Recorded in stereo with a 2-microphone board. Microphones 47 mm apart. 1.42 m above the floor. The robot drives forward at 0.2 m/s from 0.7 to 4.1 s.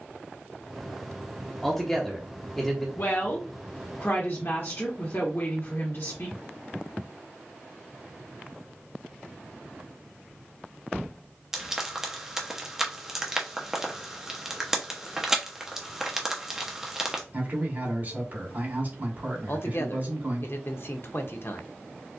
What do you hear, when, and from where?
1.6 s a man speaking: 5° left (ahead or behind), 0.8 m
3.0 s a woman speaking: 60° left (ahead or behind), 1.0 m; by 6.3 s 50° left (ahead or behind), 1.1 m
11.5 s frying: 10° right (ahead or behind), 0.7 m
17.3 s a man speaking: 45° right (ahead or behind), 2 m
19.5 s a man speaking: 55° left (ahead or behind), 0.6 m